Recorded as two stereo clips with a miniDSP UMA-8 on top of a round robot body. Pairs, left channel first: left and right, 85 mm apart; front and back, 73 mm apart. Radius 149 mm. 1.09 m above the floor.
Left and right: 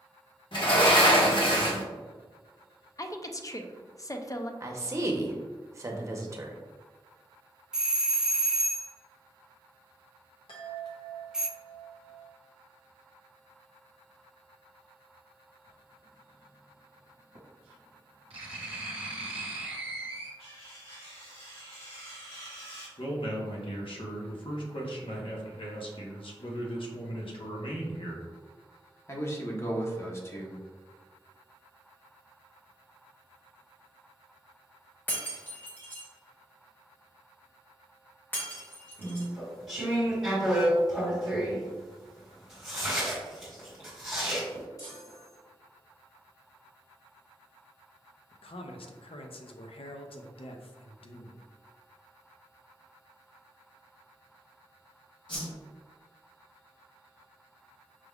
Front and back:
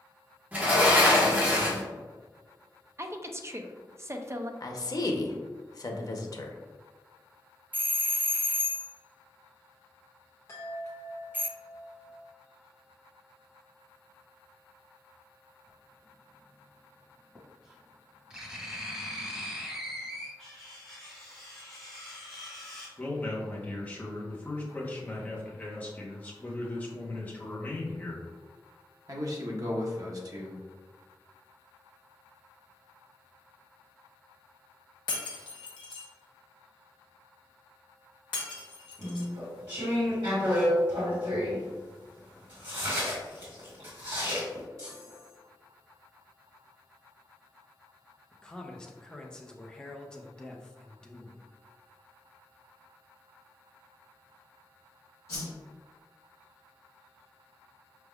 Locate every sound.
0.5 s a sliding door: 110° left, 1.2 m
3.0 s a woman speaking: 135° left, 0.6 m
4.6 s a woman speaking: 35° right, 0.8 m
7.7 s a doorbell: 165° right, 0.6 m
10.5 s a chime: 55° left, 0.5 m
15.7 s writing: 105° right, 0.8 m
20.4 s cutlery clinking: 85° left, 1.9 m
23.0 s a man speaking: 70° left, 1.0 m
29.1 s a man speaking: 145° left, 1.0 m
35.1 s breaking glass: 20° left, 0.6 m
39.0 s chewing: 175° right, 1.6 m
44.8 s a chime: 140° left, 1.6 m
48.3 s a man speaking: 80° left, 0.5 m
55.3 s a whoosh: 55° left, 0.8 m